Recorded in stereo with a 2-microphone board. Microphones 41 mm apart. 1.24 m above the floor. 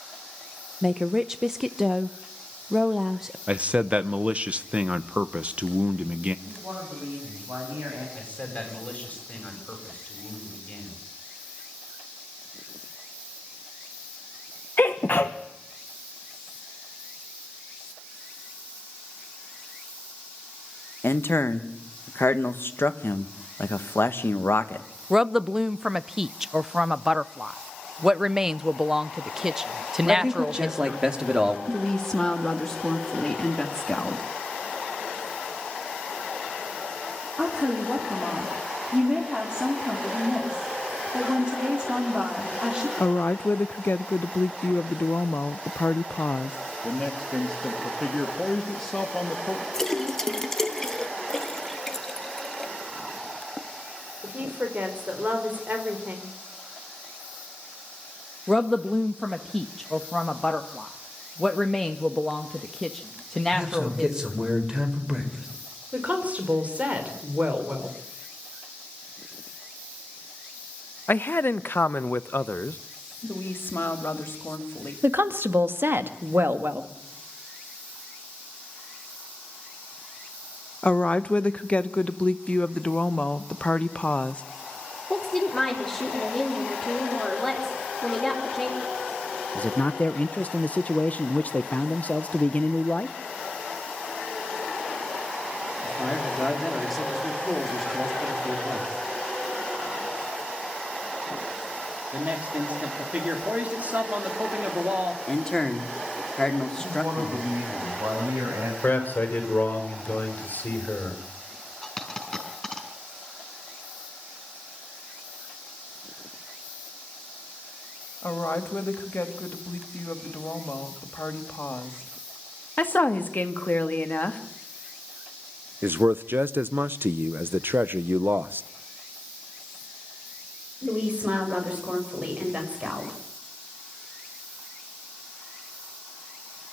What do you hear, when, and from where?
0.8 s a woman speaking: 10° right (ahead or behind), 0.6 m
3.5 s a man speaking: 25° right (ahead or behind), 0.8 m
6.5 s a man speaking: 75° right (ahead or behind), 7.5 m
8.2 s a man speaking: 25° left (ahead or behind), 8 m
14.8 s a sneeze: 55° left (ahead or behind), 1.3 m
21.0 s a man speaking: 65° left (ahead or behind), 1.4 m
25.1 s a woman speaking: 20° right (ahead or behind), 0.6 m
30.0 s a man speaking: 15° right (ahead or behind), 2.5 m
31.7 s a woman speaking: 20° left (ahead or behind), 1.7 m
37.4 s a woman speaking: 20° right (ahead or behind), 4 m
43.0 s a woman speaking: 60° left (ahead or behind), 0.5 m
46.8 s a man speaking: 5° left (ahead or behind), 2 m
49.7 s a splash: 5° left (ahead or behind), 1.5 m
54.2 s a woman speaking: 45° right (ahead or behind), 5 m
58.5 s a woman speaking: 10° left (ahead or behind), 1.2 m
63.5 s a man speaking: 25° right (ahead or behind), 5 m
65.9 s a woman speaking: 40° right (ahead or behind), 5 m
71.1 s a man speaking: 60° left (ahead or behind), 0.7 m
73.2 s a woman speaking: 70° left (ahead or behind), 2.5 m
75.0 s a woman speaking: 60° right (ahead or behind), 1.8 m
80.8 s a woman speaking: 25° left (ahead or behind), 1.0 m
85.1 s a woman speaking: 15° left (ahead or behind), 4.5 m
89.5 s a man speaking: 30° left (ahead or behind), 0.9 m
95.8 s a man speaking: 5° right (ahead or behind), 3.5 m
102.1 s a man speaking: 40° right (ahead or behind), 3.5 m
105.3 s a man speaking: 25° left (ahead or behind), 3 m
106.8 s a man speaking: 65° right (ahead or behind), 7 m
108.8 s a man speaking: 45° left (ahead or behind), 4.5 m
111.8 s a dropped coin: 20° left (ahead or behind), 5 m
118.2 s a woman speaking: 65° left (ahead or behind), 2.5 m
122.8 s a woman speaking: 40° left (ahead or behind), 1.9 m
125.8 s a man speaking: 60° right (ahead or behind), 0.8 m
130.8 s a woman speaking: 40° right (ahead or behind), 6.5 m